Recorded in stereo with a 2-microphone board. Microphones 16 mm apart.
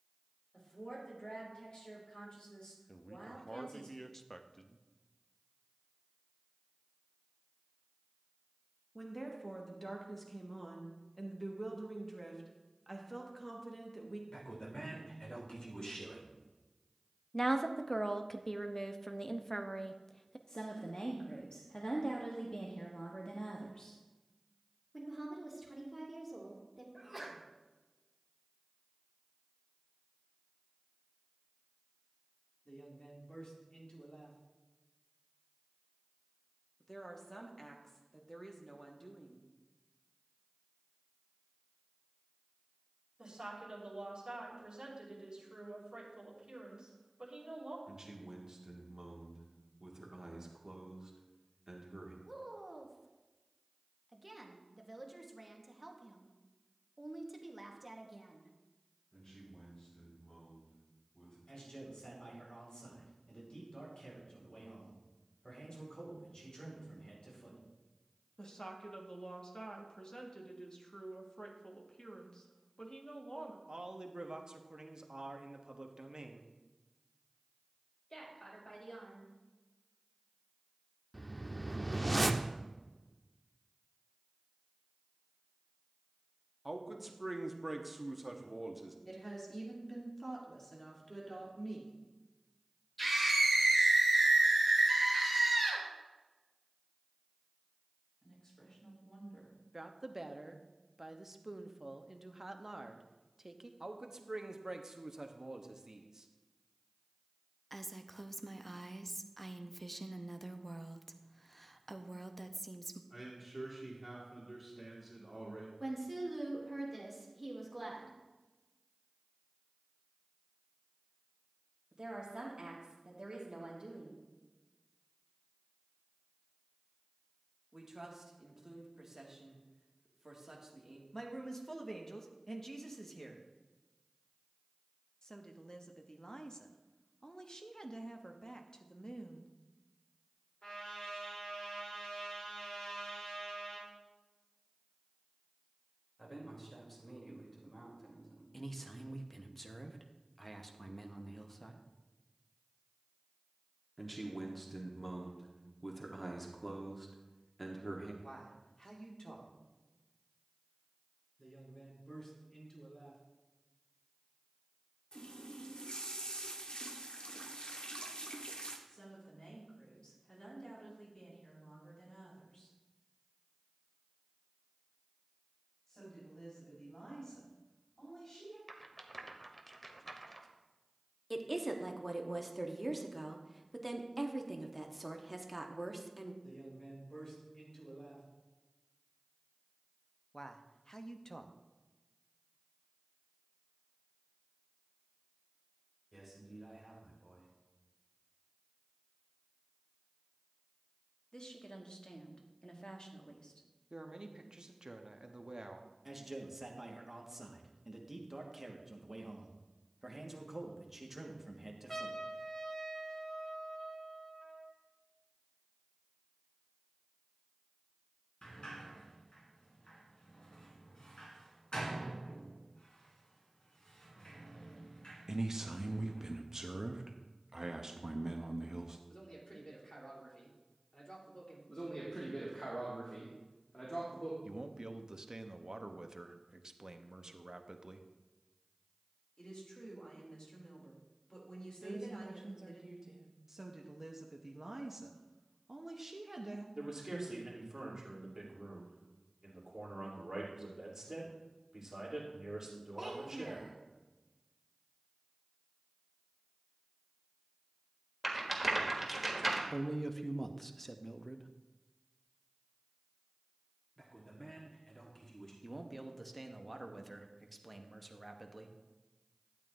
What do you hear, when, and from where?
0.5 s a woman speaking: 75° left (ahead or behind), 4 m
2.9 s a man speaking: 15° left (ahead or behind), 0.6 m
8.9 s a woman speaking: 15° left (ahead or behind), 1.3 m
14.3 s a man speaking: 65° left (ahead or behind), 3.5 m
17.3 s a woman speaking: 30° left (ahead or behind), 0.6 m
20.5 s a woman speaking: 55° left (ahead or behind), 0.9 m
24.9 s a woman speaking: 5° left (ahead or behind), 1.9 m
26.9 s a sneeze: 10° left (ahead or behind), 2.5 m
32.6 s a man speaking: 65° left (ahead or behind), 2 m
36.8 s a woman speaking: 30° left (ahead or behind), 1.3 m
43.2 s a woman speaking: 55° right (ahead or behind), 3 m
47.9 s a man speaking: 30° right (ahead or behind), 1.8 m
52.2 s a woman speaking: 10° right (ahead or behind), 1.0 m
59.1 s a man speaking: 70° left (ahead or behind), 5 m
61.5 s a man speaking: 65° left (ahead or behind), 4.5 m
68.4 s a woman speaking: 50° left (ahead or behind), 1.3 m
73.7 s a man speaking: 50° right (ahead or behind), 0.9 m
78.1 s a woman speaking: 50° left (ahead or behind), 4.5 m
81.1 s a whoosh: 5° left (ahead or behind), 0.5 m
86.7 s a man speaking: 10° right (ahead or behind), 1.0 m
89.0 s a woman speaking: 25° left (ahead or behind), 2.5 m
93.0 s a scream: 20° left (ahead or behind), 2.5 m
98.2 s a woman speaking: 55° left (ahead or behind), 4.5 m
99.7 s a woman speaking: 20° right (ahead or behind), 0.7 m
103.8 s a man speaking: 40° right (ahead or behind), 0.9 m
107.7 s a woman speaking: 15° left (ahead or behind), 0.6 m
113.1 s a man speaking: 5° left (ahead or behind), 2 m
115.8 s a woman speaking: 5° left (ahead or behind), 2.5 m
121.9 s a woman speaking: 55° right (ahead or behind), 2.5 m
127.7 s a man speaking: 25° right (ahead or behind), 1.7 m
131.1 s a man speaking: 30° left (ahead or behind), 1.1 m
135.2 s a woman speaking: 45° left (ahead or behind), 0.7 m
140.6 s a trumpet: 70° left (ahead or behind), 3 m
146.2 s a man speaking: 15° left (ahead or behind), 3 m
148.5 s a man speaking: 20° left (ahead or behind), 0.8 m
154.0 s a man speaking: centre (ahead or behind), 1.2 m
158.2 s a man speaking: 50° left (ahead or behind), 1.8 m
161.4 s a man speaking: 25° left (ahead or behind), 4 m
165.1 s a running tap: 75° left (ahead or behind), 1.0 m
168.9 s a woman speaking: 60° left (ahead or behind), 5 m
175.9 s a woman speaking: 35° left (ahead or behind), 4 m
178.7 s a rattle: 10° left (ahead or behind), 0.9 m
181.3 s a woman speaking: 5° right (ahead or behind), 1.0 m
186.4 s a man speaking: 45° left (ahead or behind), 3 m
190.3 s a man speaking: 35° left (ahead or behind), 0.6 m
196.1 s a man speaking: 5° left (ahead or behind), 5 m
201.3 s a woman speaking: 55° left (ahead or behind), 1.2 m
203.9 s a man speaking: 55° right (ahead or behind), 0.8 m
206.1 s a man speaking: 15° right (ahead or behind), 1.3 m
211.9 s a trumpet: 25° left (ahead or behind), 1.1 m
218.4 s a sliding door: 75° left (ahead or behind), 2.5 m
225.3 s a man speaking: 30° right (ahead or behind), 0.6 m
229.1 s a man speaking: 65° left (ahead or behind), 3 m
231.7 s a man speaking: 60° left (ahead or behind), 1.7 m
234.4 s a man speaking: 40° right (ahead or behind), 0.7 m
239.4 s a woman speaking: 65° left (ahead or behind), 2.5 m
241.8 s a woman speaking: 45° right (ahead or behind), 1.4 m
243.5 s a woman speaking: 20° right (ahead or behind), 0.7 m
246.8 s a man speaking: 25° right (ahead or behind), 3 m
253.0 s a child speaking: 5° right (ahead or behind), 1.0 m
258.2 s a rattle: 10° right (ahead or behind), 1.4 m
259.7 s a man speaking: 20° left (ahead or behind), 0.6 m
264.0 s a man speaking: 20° left (ahead or behind), 1.3 m
265.6 s a man speaking: 10° left (ahead or behind), 0.8 m